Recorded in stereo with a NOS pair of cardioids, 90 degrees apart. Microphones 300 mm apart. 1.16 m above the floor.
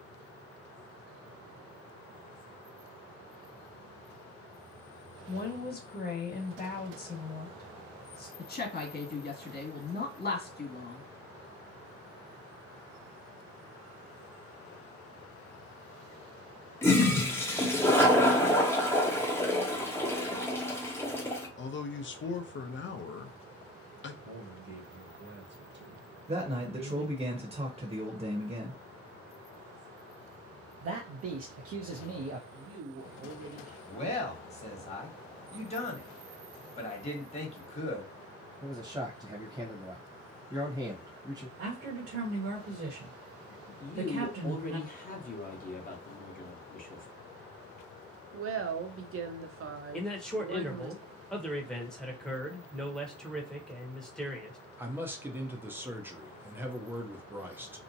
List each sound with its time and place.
5.3 s a woman speaking: 35° left, 1.4 m
8.4 s a woman speaking: 30° left, 1.6 m
16.8 s a toilet flushing: 10° left, 0.8 m
21.6 s a man speaking: 40° left, 0.7 m
24.2 s a man speaking: 35° right, 1.0 m
26.3 s a man speaking: 20° right, 1.0 m
30.8 s a man speaking: 50° right, 0.7 m
32.5 s a woman speaking: 50° right, 0.9 m
33.9 s a man speaking: 20° left, 1.4 m
38.6 s a man speaking: 10° right, 1.1 m
41.6 s a man speaking: 45° right, 1.0 m
43.8 s a woman speaking: 30° left, 1.0 m
48.3 s a woman speaking: 50° right, 0.8 m
49.9 s a man speaking: straight ahead, 1.0 m
54.8 s a man speaking: 5° right, 0.6 m